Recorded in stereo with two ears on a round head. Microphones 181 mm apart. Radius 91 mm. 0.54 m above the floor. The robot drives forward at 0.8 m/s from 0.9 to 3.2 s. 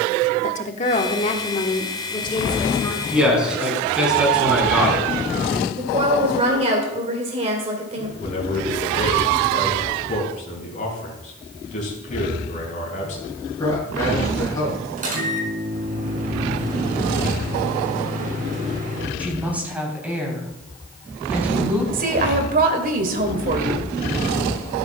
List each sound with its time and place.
0.4 s a woman speaking: 35° left (ahead or behind), 1.4 m; by 3.0 s 20° left (ahead or behind), 2.5 m
3.1 s a man speaking: 5° right (ahead or behind), 5.5 m
5.8 s a woman speaking: 30° right (ahead or behind), 2.5 m
8.2 s a man speaking: 40° left (ahead or behind), 5.5 m
13.6 s a man speaking: 20° left (ahead or behind), 7.5 m
15.0 s a microwave: 40° right (ahead or behind), 4.5 m
19.2 s a woman speaking: 10° right (ahead or behind), 3.5 m
21.9 s a woman speaking: 45° right (ahead or behind), 2 m